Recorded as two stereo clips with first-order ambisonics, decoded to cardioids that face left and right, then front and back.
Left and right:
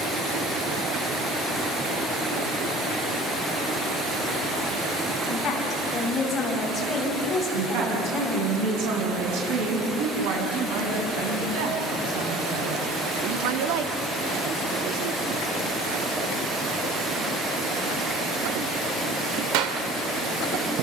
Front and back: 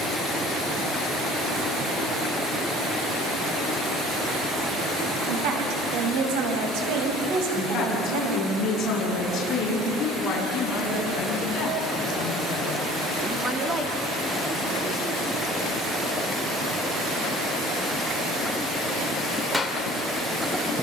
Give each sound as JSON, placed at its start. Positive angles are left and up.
{"t": 5.3, "sound": "a woman speaking", "azimuth_deg": 165, "distance_m": 6.0}
{"t": 7.5, "sound": "a woman speaking", "azimuth_deg": -75, "distance_m": 6.5}
{"t": 10.2, "sound": "a woman speaking", "azimuth_deg": -80, "distance_m": 7.0}
{"t": 13.2, "sound": "a woman speaking", "azimuth_deg": -105, "distance_m": 2.5}
{"t": 19.5, "sound": "a clap", "azimuth_deg": -90, "distance_m": 2.0}